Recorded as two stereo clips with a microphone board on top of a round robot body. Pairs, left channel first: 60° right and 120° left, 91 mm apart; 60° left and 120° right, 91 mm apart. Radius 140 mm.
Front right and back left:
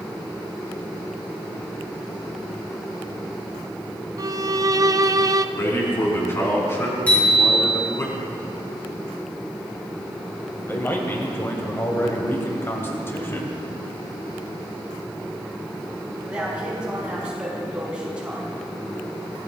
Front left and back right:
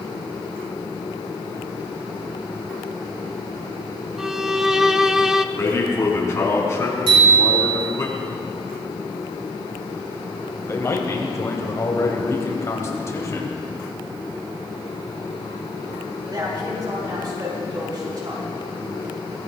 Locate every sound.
4.2 s a violin: 155° left, 0.8 m
5.5 s a man speaking: straight ahead, 4 m
7.1 s a bicycle bell: 135° right, 7.5 m
10.7 s a man speaking: 5° left, 3 m
16.2 s a man speaking: 160° right, 5.5 m